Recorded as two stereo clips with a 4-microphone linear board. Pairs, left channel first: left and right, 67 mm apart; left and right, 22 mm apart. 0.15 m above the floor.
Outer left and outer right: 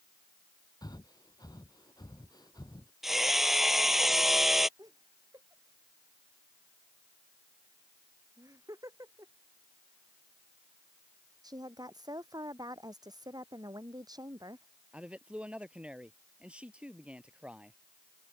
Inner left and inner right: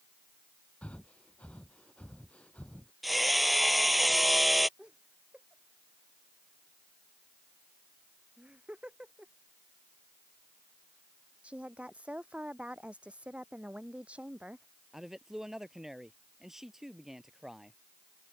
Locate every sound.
0.8 s breathing: 70° left (ahead or behind)
3.0 s hammering: 5° right (ahead or behind)
4.8 s laughter: 55° right (ahead or behind)
11.4 s a woman speaking: 75° right (ahead or behind)
14.9 s a man speaking: 20° right (ahead or behind)